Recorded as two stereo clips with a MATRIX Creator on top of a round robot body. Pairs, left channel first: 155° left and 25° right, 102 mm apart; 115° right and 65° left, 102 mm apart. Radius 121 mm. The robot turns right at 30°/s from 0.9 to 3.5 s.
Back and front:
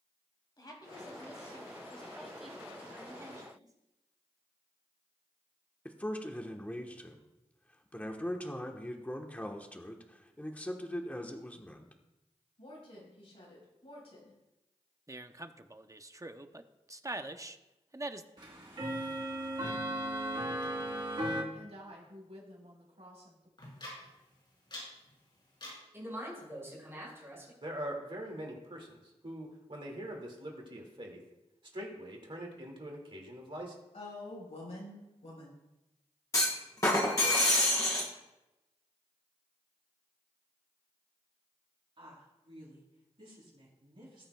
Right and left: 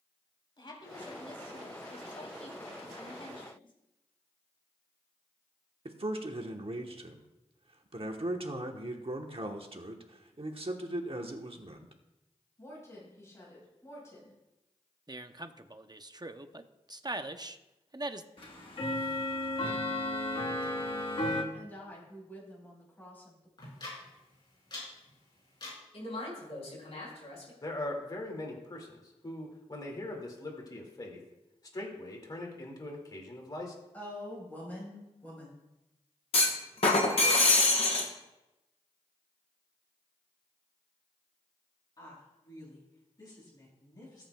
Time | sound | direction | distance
0.6 | a woman speaking | 155° right | 3 m
5.8 | a man speaking | 80° left | 1.1 m
12.6 | a woman speaking | 175° right | 4.5 m
15.1 | a man speaking | 30° left | 0.7 m
18.4 | ticking | 75° right | 1.4 m
21.5 | a woman speaking | 40° right | 4.5 m
23.6 | ticking | 160° right | 5 m
25.9 | a man speaking | 90° right | 5 m
27.6 | a man speaking | 60° right | 2 m
33.9 | a woman speaking | 175° left | 4.5 m
36.3 | a clunk | 140° right | 1.0 m
42.0 | a woman speaking | 60° right | 6 m